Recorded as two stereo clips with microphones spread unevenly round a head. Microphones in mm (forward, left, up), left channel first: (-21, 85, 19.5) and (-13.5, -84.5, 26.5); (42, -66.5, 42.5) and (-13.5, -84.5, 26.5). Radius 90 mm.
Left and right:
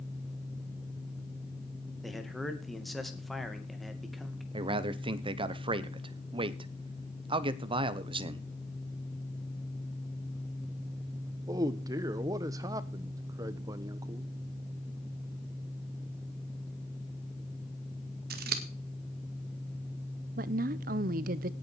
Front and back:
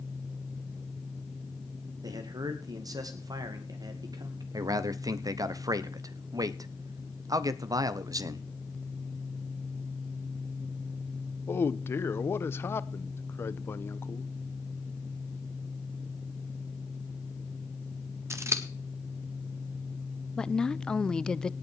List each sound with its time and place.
2.0 s a man speaking: straight behind, 2.5 m
4.5 s a man speaking: 150° right, 1.2 m
11.5 s a man speaking: 20° right, 1.0 m
18.3 s scissors: 120° right, 2 m
20.4 s a woman speaking: 50° right, 0.7 m